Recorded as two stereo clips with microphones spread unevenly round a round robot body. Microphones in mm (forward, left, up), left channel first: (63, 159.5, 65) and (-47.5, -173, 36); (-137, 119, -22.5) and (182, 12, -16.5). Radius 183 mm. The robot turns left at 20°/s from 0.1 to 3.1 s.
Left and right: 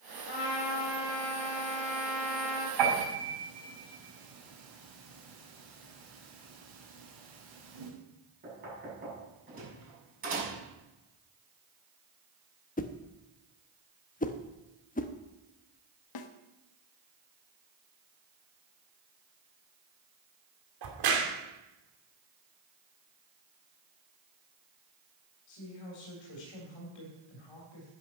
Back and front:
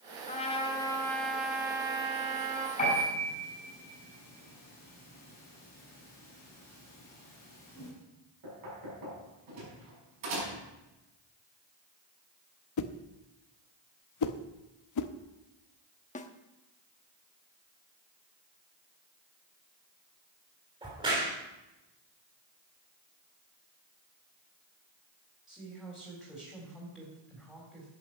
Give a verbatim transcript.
See how Sir Tristram hunteth and hawketh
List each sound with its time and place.
0.3 s a trumpet: 90° left, 2.5 m; by 2.7 s 45° left, 2.5 m
2.8 s a piano: 125° right, 6.5 m; by 7.9 s 130° right, 6.5 m
8.4 s knocking: 40° right, 6.5 m
12.8 s a whoosh: 140° left, 0.7 m
16.1 s a snare drum: 95° left, 0.9 m
20.8 s a crack: 95° right, 3 m
25.5 s a woman speaking: 70° left, 3.5 m